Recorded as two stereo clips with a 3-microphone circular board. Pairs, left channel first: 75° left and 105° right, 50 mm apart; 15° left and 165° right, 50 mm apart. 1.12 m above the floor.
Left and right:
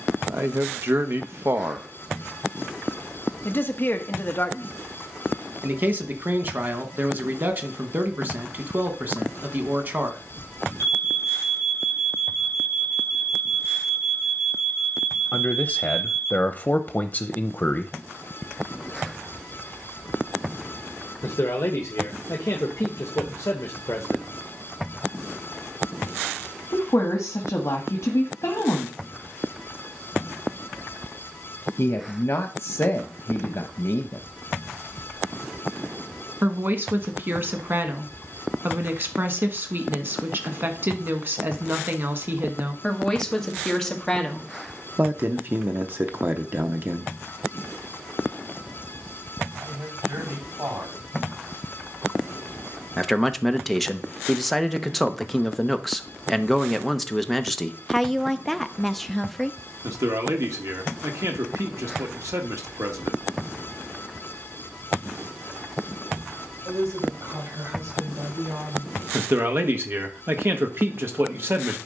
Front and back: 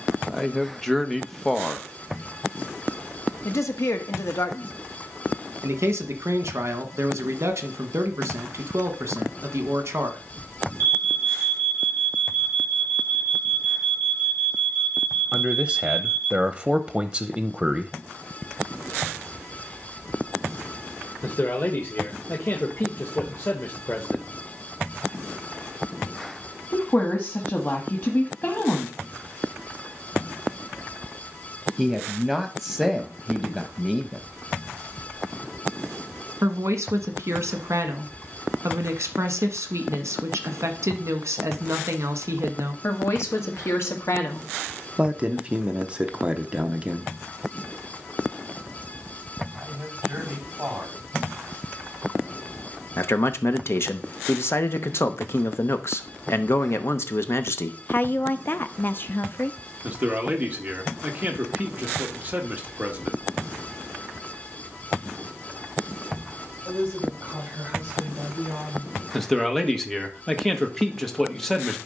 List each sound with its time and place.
0.3 s a man speaking: 70° right, 1.0 m
3.5 s a man speaking: 25° left, 1.1 m
5.6 s a man speaking: 150° right, 1.4 m
10.8 s an alarm: 30° left, 2 m
15.3 s a man speaking: 120° left, 0.6 m
21.2 s a man speaking: 60° left, 1.1 m
26.7 s a woman speaking: 70° left, 1.4 m
31.8 s a man speaking: 105° left, 0.7 m
36.4 s a woman speaking: 150° right, 1.4 m
42.8 s a woman speaking: 5° right, 2.0 m
45.0 s a man speaking: 110° right, 0.9 m
49.5 s a man speaking: 115° right, 7 m
53.0 s a man speaking: 15° right, 0.9 m
57.9 s a woman speaking: 10° right, 0.6 m
59.8 s a man speaking: 105° right, 1.6 m
66.7 s a woman speaking: 115° right, 5 m
69.1 s a man speaking: 65° right, 1.4 m